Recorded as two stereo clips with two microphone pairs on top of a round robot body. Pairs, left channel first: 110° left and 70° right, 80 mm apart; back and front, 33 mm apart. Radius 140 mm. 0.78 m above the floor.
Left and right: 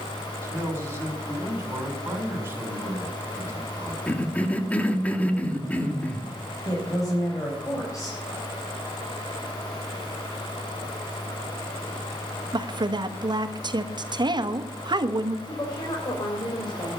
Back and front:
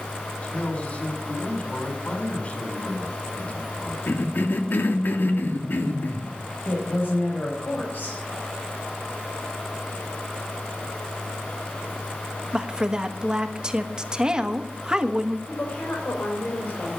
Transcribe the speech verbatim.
Smells as if the winds were afraid of It was never a corpse. But for that black-tipped tail, I wouldn't. People cannot go on winning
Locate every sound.
0.4 s a man speaking: 135° right, 5.5 m
4.1 s a cough: 175° right, 2.5 m
6.7 s a woman speaking: 155° left, 5 m
12.5 s a woman speaking: 70° right, 1.7 m
15.5 s a woman speaking: 145° left, 4.5 m